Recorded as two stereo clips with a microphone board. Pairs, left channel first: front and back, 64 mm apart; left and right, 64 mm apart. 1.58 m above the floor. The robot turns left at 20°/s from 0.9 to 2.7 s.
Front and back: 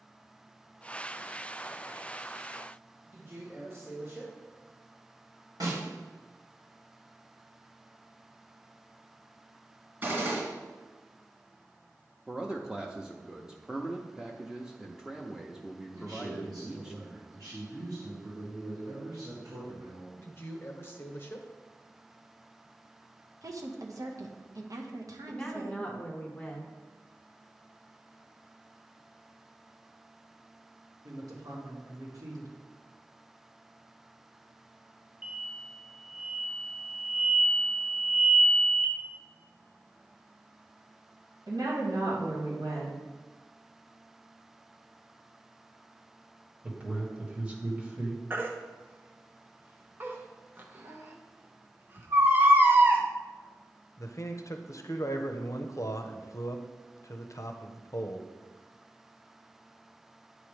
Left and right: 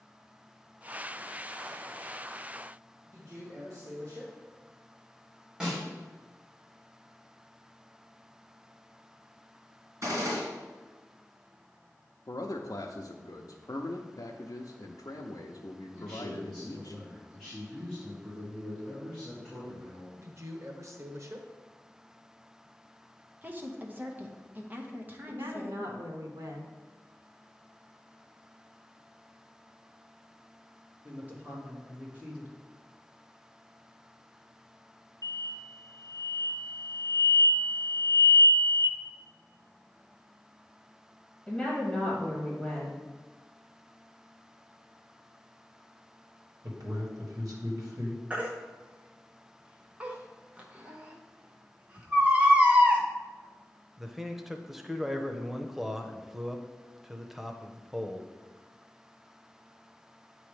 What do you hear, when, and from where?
3.1 s a man speaking: 125° right, 2 m
5.6 s a snare drum: 170° right, 3 m
10.0 s a gunshot: 125° right, 3 m
12.3 s a man speaking: 100° left, 0.6 m
15.9 s a man speaking: 165° right, 3 m
20.2 s a man speaking: 50° right, 0.9 m
23.4 s a woman speaking: 150° right, 1.0 m
25.3 s a woman speaking: 75° right, 1.4 m
31.0 s a man speaking: 155° right, 2 m
35.2 s an explosion: 115° left, 1.0 m
41.5 s a woman speaking: straight behind, 2 m
46.6 s a man speaking: 110° right, 2 m
48.3 s a baby crying: 150° right, 0.9 m
54.0 s a man speaking: 5° right, 0.6 m